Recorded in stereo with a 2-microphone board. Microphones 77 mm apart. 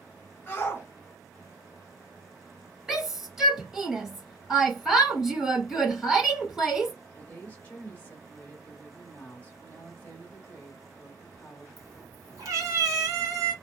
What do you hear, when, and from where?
0.5 s a shout: 20° left (ahead or behind), 1.5 m
2.9 s a shout: 10° right (ahead or behind), 1.2 m
7.2 s a woman speaking: 25° left (ahead or behind), 0.9 m
11.8 s a cat meowing: 55° right (ahead or behind), 1.2 m